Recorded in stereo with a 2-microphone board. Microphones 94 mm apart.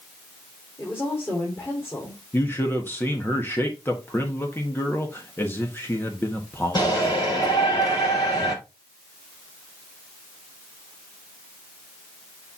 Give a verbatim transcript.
It was also in pencil. You should have seen her shake the prim-looking girl as if she had been a palm.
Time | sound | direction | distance
0.8 | a woman speaking | 25° left (ahead or behind) | 3.5 m
2.3 | a man speaking | 25° left (ahead or behind) | 1.2 m
6.8 | a shout | 45° left (ahead or behind) | 3.5 m